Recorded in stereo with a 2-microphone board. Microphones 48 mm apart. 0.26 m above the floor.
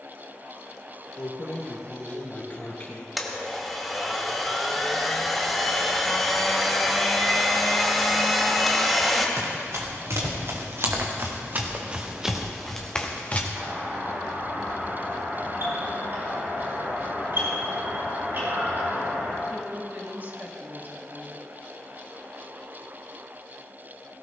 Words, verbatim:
Opening the closing control key.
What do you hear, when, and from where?
1.2 s keys jangling: 50° left (ahead or behind), 3 m; by 3.1 s 25° left (ahead or behind), 3 m
3.2 s a blender: centre (ahead or behind), 1.7 m
9.4 s running footsteps: 75° right (ahead or behind), 4.5 m; by 13.4 s 30° left (ahead or behind), 2.5 m
13.6 s a doorbell: 50° right (ahead or behind), 4 m
19.5 s a woman speaking: 45° right (ahead or behind), 2 m